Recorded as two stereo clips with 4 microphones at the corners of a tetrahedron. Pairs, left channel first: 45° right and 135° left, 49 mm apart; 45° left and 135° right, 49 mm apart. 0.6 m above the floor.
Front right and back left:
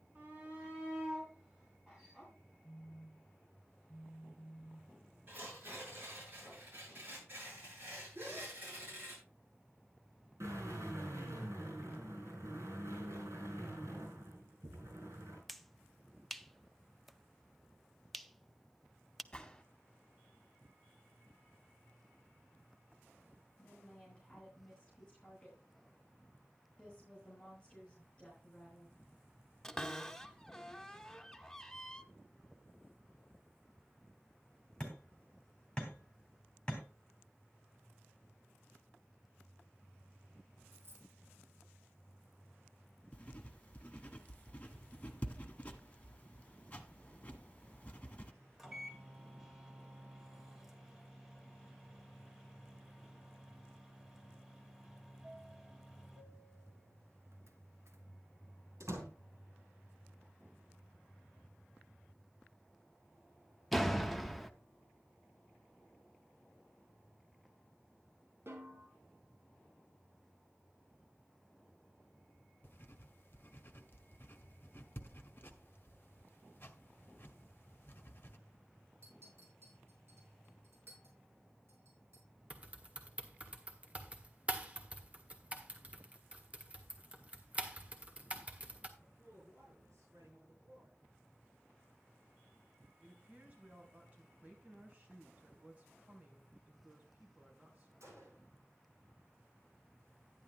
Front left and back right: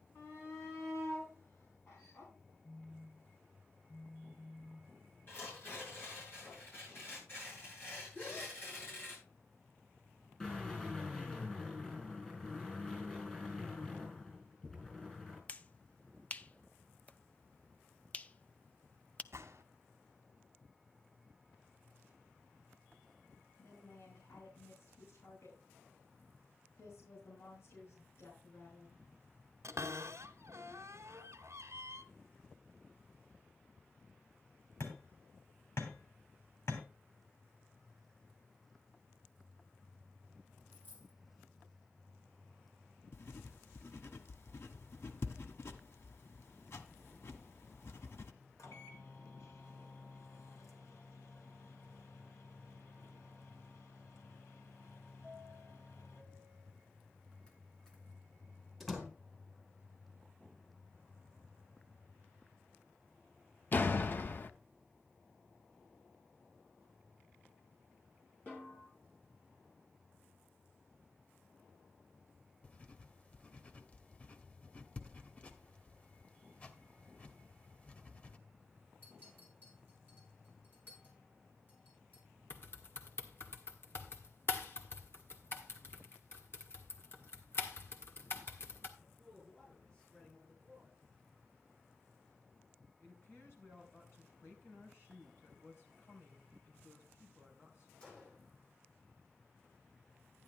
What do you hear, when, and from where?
0.1 s a shout: 85° left, 3 m; by 2.3 s 45° left, 4.5 m
2.6 s a phone buzzing: 20° left, 3 m
5.3 s tearing paper: 85° left, 9 m
8.2 s a gasp: 95° left, 9.5 m
10.4 s a drill: 120° left, 6.5 m
15.5 s a finger snap: 40° left, 0.5 m
19.3 s a gunshot: 115° right, 1.2 m
23.6 s a woman speaking: 25° left, 7 m
29.6 s a cupboard door: 125° right, 1.1 m
34.8 s hammering: 30° left, 3.5 m
40.7 s a dropped coin: 95° left, 3.5 m
43.1 s writing: 15° left, 1.2 m
48.6 s a microwave: 50° left, 2 m
55.2 s a chime: 120° left, 2 m
58.8 s a door slam: 130° left, 3 m
63.7 s a door slam: 40° left, 0.7 m
68.5 s a snare drum: 100° left, 4 m
72.6 s writing: 10° right, 1.3 m
79.0 s a clink: 100° left, 7.5 m
82.5 s typing on a keyboard: 75° left, 1.6 m
89.0 s a man speaking: 115° left, 8 m
93.0 s a woman speaking: 75° left, 4 m
98.0 s a gunshot: 115° left, 4.5 m